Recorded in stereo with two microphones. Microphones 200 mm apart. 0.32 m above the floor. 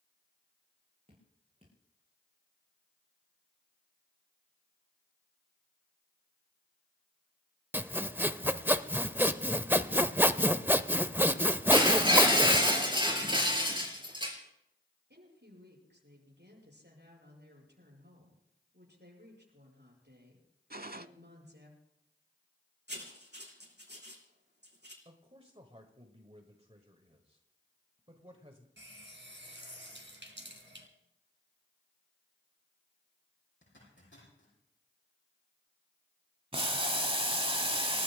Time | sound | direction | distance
1.1 | dripping | 30° right (ahead or behind) | 8 m
7.7 | sawing | 10° right (ahead or behind) | 0.6 m
11.7 | breaking glass | 25° right (ahead or behind) | 4 m
15.1 | a woman speaking | 60° right (ahead or behind) | 8.5 m
20.7 | a gunshot | 50° right (ahead or behind) | 0.5 m
22.9 | writing | 60° right (ahead or behind) | 3.5 m
25.1 | a man speaking | 30° right (ahead or behind) | 1.5 m
28.8 | a running tap | 65° right (ahead or behind) | 2.5 m
33.6 | a zipper | 70° left (ahead or behind) | 9 m
36.5 | boiling | 30° right (ahead or behind) | 0.8 m